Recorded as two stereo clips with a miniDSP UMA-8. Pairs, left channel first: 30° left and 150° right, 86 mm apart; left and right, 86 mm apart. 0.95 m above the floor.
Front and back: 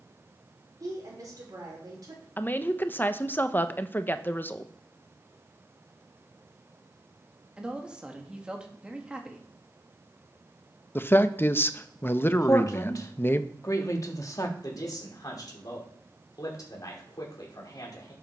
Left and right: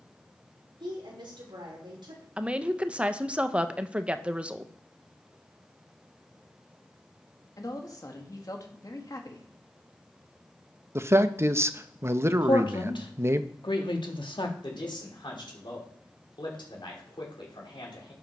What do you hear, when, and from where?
0.8 s a woman speaking: 110° right, 3.5 m
2.4 s a woman speaking: 20° right, 0.6 m
7.6 s a man speaking: 130° left, 1.5 m
10.9 s a man speaking: 35° right, 0.6 m
12.4 s a man speaking: 75° left, 1.5 m
14.6 s a man speaking: 70° left, 3 m